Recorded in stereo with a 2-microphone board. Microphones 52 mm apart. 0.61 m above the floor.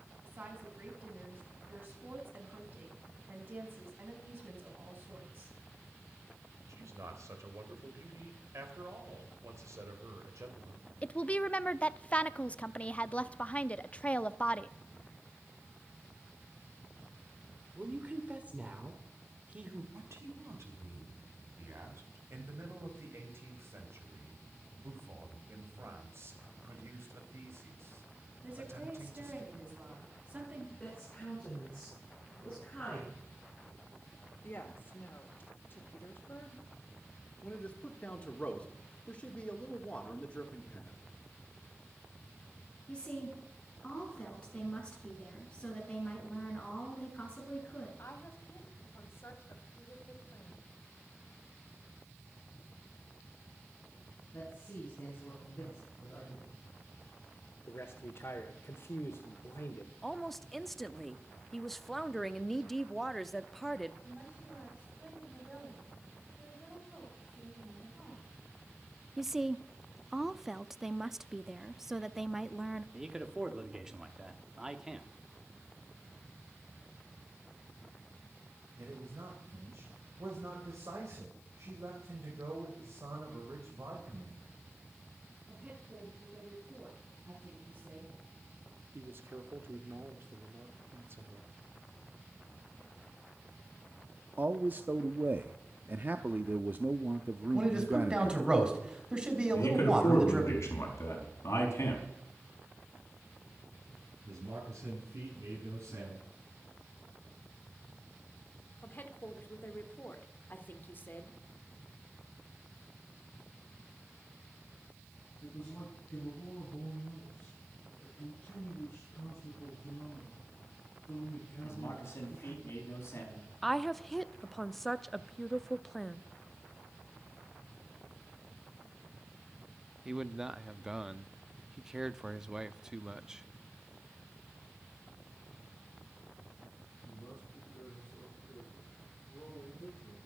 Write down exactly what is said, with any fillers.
Besides the great dinners, there are sports and hunting, and dances and amusements of all sorts. She's not such a wonderful beauty after all, once said of her a gentleman. It will be remembered that Fanicle's company had left behind it a trail of body. Will you confess now? He who... What do you want of me? He asked. In the middle of the eighteenth century, Buffon in France produced a thesis. There's a great spirit in his life. Something that's countenance was kind. Yes, now, to Petersburg? When it is put down to roast, there should be a little water in the dripping pan. You see, all felt they must be there, so that they might learn all they possibly could. I have been on such a beautiful plain. Let's see, Chancellor, this was argument. The rest retired, confused and blinded. Almost instantly, he was floundering in knee-deep waters that parted. You see, all felt they must be there so that they might learn. You could afford litigation like that. I can't. Yet it was not finished, was not decisive. She left him to go with the son of a rich vodkaman. A hit came to a report, I think you say. He was careful to acknowledge the remote points of her. All was stowed away, and happily there was no want of room. When it is put down to roast, there should be a little water in the dripping. Like that. I can't. His moccasin feet made no sound. Of headquarters with a report, I think you said. It was like they were all born notes. A continuous constable phenomenon. His moccasin feet made no sound. I have hit upon such a beautiful plan. He would not have gone. He cared for his wife too much.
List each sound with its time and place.
0.2 s a woman speaking: 40° right (ahead or behind), 5 m
6.7 s a man speaking: 70° right (ahead or behind), 3 m
11.0 s a woman speaking: 25° left (ahead or behind), 0.6 m
17.8 s a woman speaking: 25° right (ahead or behind), 1.8 m
19.9 s a man speaking: 65° right (ahead or behind), 4.5 m
22.3 s a man speaking: 55° right (ahead or behind), 4 m
28.4 s a woman speaking: 35° right (ahead or behind), 5 m
30.8 s a woman speaking: 25° left (ahead or behind), 7 m
34.4 s a woman speaking: 45° left (ahead or behind), 1.7 m
37.4 s a man speaking: 25° left (ahead or behind), 1.7 m
42.9 s a woman speaking: 20° left (ahead or behind), 6.5 m
48.0 s a woman speaking: 45° left (ahead or behind), 3 m
54.3 s a man speaking: 35° left (ahead or behind), 7 m
57.7 s a man speaking: 55° left (ahead or behind), 1.5 m
60.0 s a woman speaking: 5° left (ahead or behind), 0.7 m
64.0 s a woman speaking: 15° right (ahead or behind), 4.5 m
69.2 s a woman speaking: 5° right (ahead or behind), 0.6 m
72.9 s a man speaking: 10° right (ahead or behind), 1.4 m
78.8 s a man speaking: 70° right (ahead or behind), 3.5 m
85.5 s a woman speaking: 30° right (ahead or behind), 7.5 m
88.9 s a man speaking: 50° right (ahead or behind), 1.7 m
94.4 s a man speaking: 35° right (ahead or behind), 0.7 m
97.5 s a man speaking: 20° right (ahead or behind), 3.5 m
99.5 s a man speaking: 55° left (ahead or behind), 4.5 m
104.2 s a man speaking: 80° right, 7.5 m
108.8 s a woman speaking: 40° left (ahead or behind), 1.8 m
115.4 s a man speaking: 25° left (ahead or behind), 8 m
121.6 s a man speaking: 50° left (ahead or behind), 6 m
123.6 s a woman speaking: 5° left (ahead or behind), 0.7 m
130.1 s a man speaking: 10° right (ahead or behind), 0.6 m
137.0 s a man speaking: 40° left (ahead or behind), 8 m